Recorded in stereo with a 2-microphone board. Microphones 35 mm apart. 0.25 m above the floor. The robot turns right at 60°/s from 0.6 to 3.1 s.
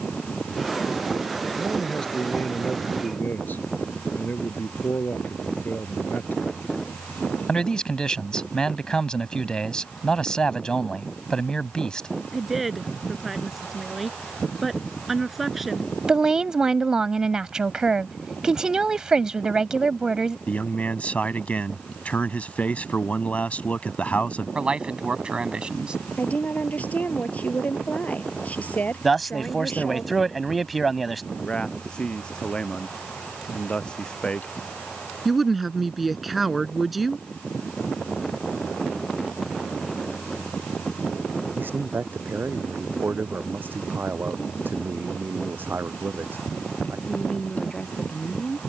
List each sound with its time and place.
1.6 s a man speaking: 10° right; by 6.6 s 80° left
7.5 s a man speaking: 25° left (ahead or behind)
12.3 s a woman speaking: 10° right (ahead or behind)
16.1 s a woman speaking: 20° right (ahead or behind)
20.5 s a man speaking: 45° left (ahead or behind)
24.6 s a man speaking: 30° right (ahead or behind)
26.2 s a woman speaking: 45° left (ahead or behind)
29.0 s a man speaking: 5° left (ahead or behind)
31.3 s a man speaking: 20° left (ahead or behind)
35.2 s a woman speaking: 5° right (ahead or behind)
41.6 s a man speaking: 80° right
47.1 s a woman speaking: 15° left (ahead or behind)